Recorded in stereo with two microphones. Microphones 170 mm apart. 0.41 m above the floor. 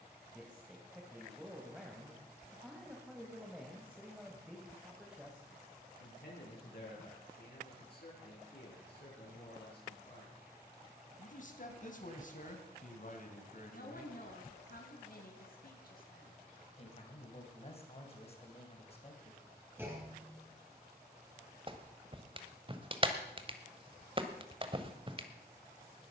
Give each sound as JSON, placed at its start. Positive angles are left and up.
{"t": 0.1, "sound": "a man speaking", "side_deg": -5, "distance_m": 2.0}
{"t": 6.0, "sound": "a man speaking", "side_deg": 70, "distance_m": 7.0}
{"t": 11.2, "sound": "a man speaking", "side_deg": 50, "distance_m": 2.5}
{"t": 13.7, "sound": "a woman speaking", "side_deg": 60, "distance_m": 3.5}
{"t": 16.8, "sound": "a man speaking", "side_deg": 35, "distance_m": 3.0}
{"t": 19.8, "sound": "a clunk", "side_deg": -15, "distance_m": 3.5}
{"t": 21.7, "sound": "a clap", "side_deg": -30, "distance_m": 1.3}